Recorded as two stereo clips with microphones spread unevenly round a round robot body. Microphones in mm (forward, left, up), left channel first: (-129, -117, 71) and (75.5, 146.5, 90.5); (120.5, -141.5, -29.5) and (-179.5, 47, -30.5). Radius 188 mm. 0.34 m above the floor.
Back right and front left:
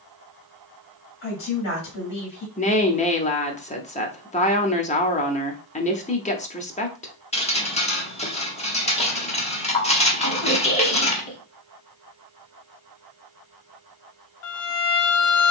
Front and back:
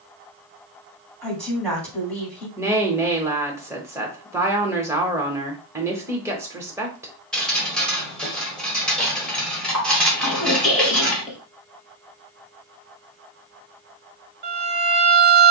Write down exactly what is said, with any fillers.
"I do not believe he—" "Nay, nay, lad," said Seth, "thy honour's our honour, and if thee get'st respect—"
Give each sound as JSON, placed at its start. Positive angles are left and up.
{"t": 1.2, "sound": "a woman speaking", "azimuth_deg": -115, "distance_m": 2.0}
{"t": 2.6, "sound": "a woman speaking", "azimuth_deg": -140, "distance_m": 0.9}
{"t": 7.3, "sound": "dripping", "azimuth_deg": -115, "distance_m": 1.1}
{"t": 10.2, "sound": "a squeak", "azimuth_deg": -105, "distance_m": 1.4}
{"t": 14.4, "sound": "a violin", "azimuth_deg": -155, "distance_m": 0.8}